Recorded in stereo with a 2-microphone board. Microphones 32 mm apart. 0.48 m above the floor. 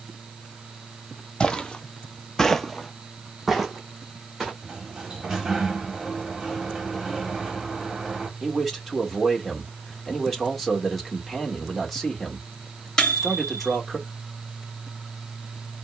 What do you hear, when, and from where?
1.4 s footsteps: 30° left (ahead or behind), 0.8 m; by 4.5 s 10° right (ahead or behind), 1.8 m
4.6 s a sliding door: 15° right (ahead or behind), 1.5 m
8.4 s a man speaking: 5° left (ahead or behind), 1.6 m
13.0 s a microwave: 30° left (ahead or behind), 0.8 m